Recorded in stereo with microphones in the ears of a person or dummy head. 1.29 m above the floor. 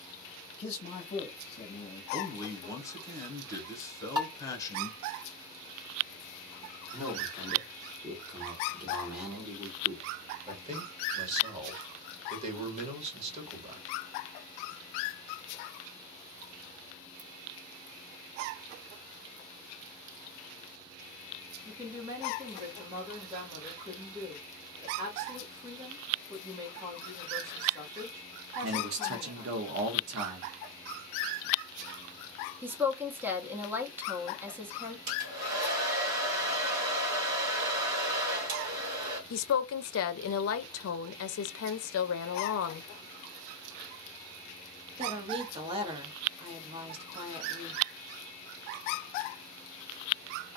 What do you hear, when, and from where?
0.6 s a man speaking: 45° left (ahead or behind), 1.0 m
2.1 s a man speaking: 20° left (ahead or behind), 1.3 m
4.2 s dishes clattering: 20° right (ahead or behind), 0.9 m
6.9 s a man speaking: 10° right (ahead or behind), 1.1 m
10.5 s a man speaking: 35° right (ahead or behind), 1.5 m
17.2 s a ringtone: 5° right (ahead or behind), 1.0 m
21.6 s a woman speaking: 25° right (ahead or behind), 1.3 m
28.6 s a man speaking: 70° right (ahead or behind), 0.7 m
32.6 s a woman speaking: 10° right (ahead or behind), 0.8 m
35.1 s a hair dryer: 45° right (ahead or behind), 1.4 m
39.3 s a woman speaking: 70° left (ahead or behind), 0.6 m
45.0 s a woman speaking: 30° right (ahead or behind), 1.0 m